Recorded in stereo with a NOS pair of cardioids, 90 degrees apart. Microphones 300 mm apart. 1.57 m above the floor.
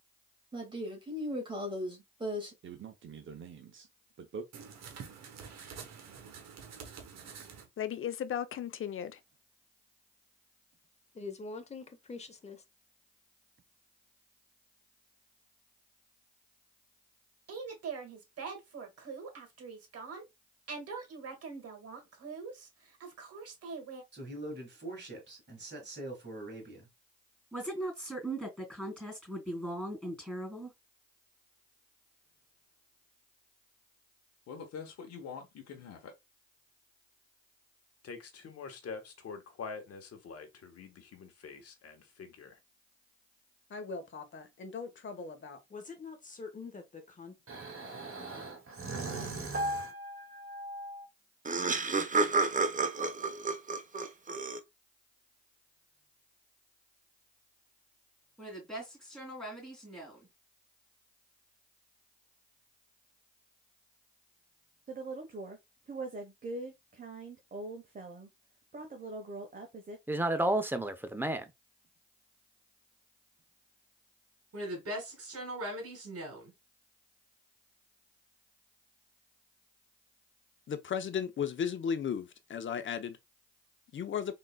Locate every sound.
0.5 s a woman speaking: 15° right, 1.9 m
2.6 s a man speaking: 45° right, 0.7 m
4.5 s writing: 65° right, 1.1 m
7.8 s a woman speaking: 45° left, 0.6 m
11.2 s a woman speaking: 25° left, 0.9 m
17.5 s a woman speaking: 55° right, 1.9 m
24.1 s a man speaking: 35° right, 2.5 m
27.5 s a woman speaking: straight ahead, 3.5 m
34.5 s a woman speaking: 60° left, 1.0 m
38.0 s a man speaking: 60° left, 1.2 m
43.7 s a woman speaking: 40° left, 1.2 m
45.7 s a woman speaking: 25° left, 1.1 m
47.5 s snoring: 50° right, 2 m
49.5 s a piano: 40° right, 1.8 m
51.5 s laughter: 25° right, 1.0 m
58.4 s a woman speaking: straight ahead, 2.5 m
64.9 s a woman speaking: 30° right, 1.0 m
70.1 s a man speaking: 5° right, 0.7 m
74.5 s a woman speaking: 55° right, 2.5 m
80.7 s a man speaking: 45° left, 0.7 m